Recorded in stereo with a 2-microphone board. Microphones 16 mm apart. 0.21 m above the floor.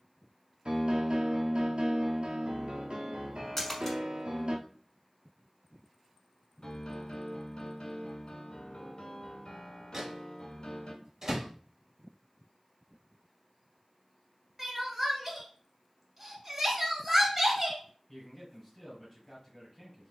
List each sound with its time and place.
0.7 s a piano: 85° right, 0.8 m
3.6 s a splash: 15° left (ahead or behind), 0.9 m
6.6 s a piano: 60° left (ahead or behind), 0.7 m
9.9 s a microwave: 30° right (ahead or behind), 0.9 m
14.6 s crying: 10° right (ahead or behind), 0.9 m
18.1 s a man speaking: 20° left (ahead or behind), 1.3 m